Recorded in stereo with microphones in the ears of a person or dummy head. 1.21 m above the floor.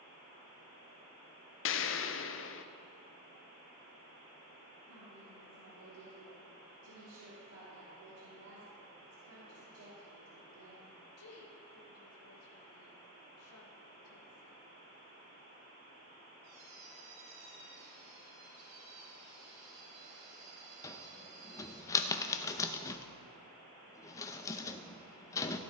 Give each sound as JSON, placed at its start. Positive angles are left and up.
{"t": 1.6, "sound": "an explosion", "side_deg": 55, "distance_m": 0.7}
{"t": 4.9, "sound": "a woman speaking", "side_deg": -85, "distance_m": 3.0}
{"t": 11.2, "sound": "a woman speaking", "side_deg": 70, "distance_m": 1.7}
{"t": 16.4, "sound": "a squeak", "side_deg": -55, "distance_m": 1.6}
{"t": 20.8, "sound": "a cupboard door", "side_deg": 20, "distance_m": 0.6}